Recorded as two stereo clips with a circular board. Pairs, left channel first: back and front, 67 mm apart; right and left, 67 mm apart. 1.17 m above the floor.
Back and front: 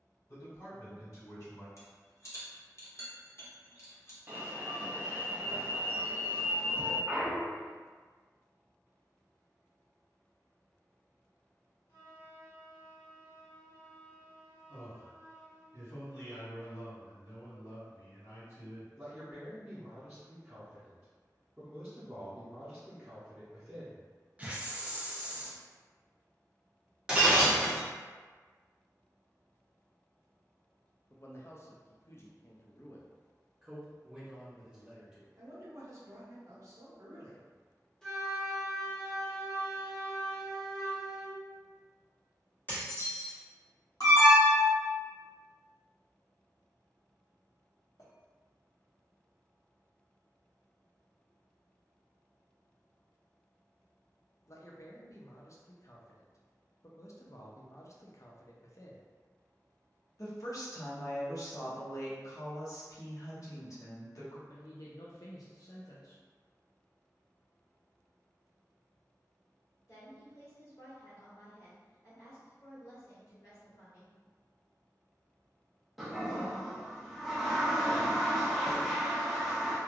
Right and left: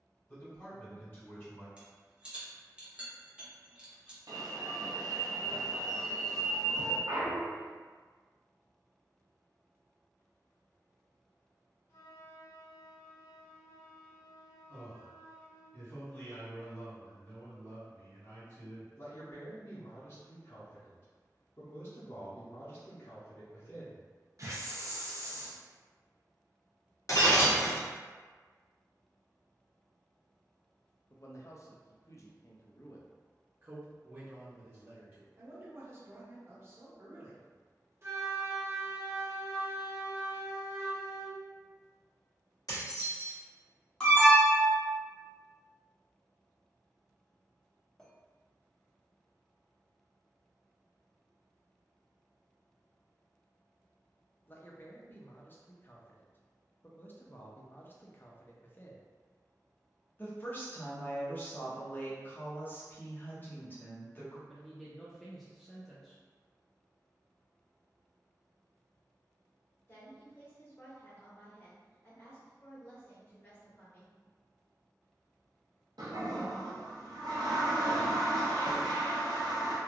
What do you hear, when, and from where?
0.3 s a man speaking: 145° right, 1.8 m
1.8 s a rattle: 160° left, 0.8 m
4.3 s an alarm: 60° left, 0.5 m
7.1 s a clunk: 65° left, 0.5 m
11.9 s a flute: 145° right, 1.5 m
14.7 s a man speaking: 155° right, 1.8 m
19.0 s a man speaking: 80° right, 0.7 m
24.4 s a hiss: 65° left, 0.6 m
27.1 s breaking glass: 75° right, 0.8 m
31.1 s a man speaking: 130° right, 0.5 m
33.6 s a man speaking: 65° left, 0.7 m
35.4 s a man speaking: 35° left, 0.9 m
38.0 s a flute: 105° left, 0.7 m
42.7 s dishes clattering: 120° right, 1.3 m
44.0 s an alarm: 165° right, 1.2 m
48.0 s a clink: 170° right, 1.1 m
54.5 s a man speaking: 145° right, 0.5 m
60.2 s a woman speaking: 150° right, 0.9 m
64.5 s a woman speaking: straight behind, 0.5 m
69.9 s a woman speaking: 150° right, 1.6 m
76.0 s a toilet flushing: 85° left, 0.7 m